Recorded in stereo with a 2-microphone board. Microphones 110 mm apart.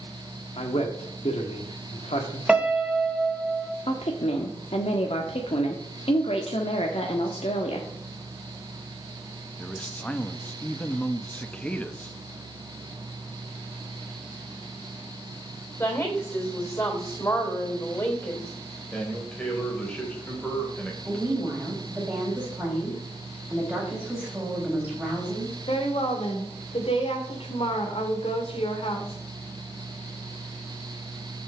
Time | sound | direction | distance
0.6 | a man speaking | 65° left (ahead or behind) | 1.5 m
2.5 | a piano | 10° right (ahead or behind) | 0.8 m
3.9 | a woman speaking | 65° left (ahead or behind) | 1.1 m
9.6 | a man speaking | 15° left (ahead or behind) | 0.7 m
15.8 | a woman speaking | 25° left (ahead or behind) | 3 m
18.9 | a man speaking | 10° left (ahead or behind) | 3 m
21.1 | a woman speaking | 15° right (ahead or behind) | 4.5 m
25.7 | a woman speaking | 60° left (ahead or behind) | 2 m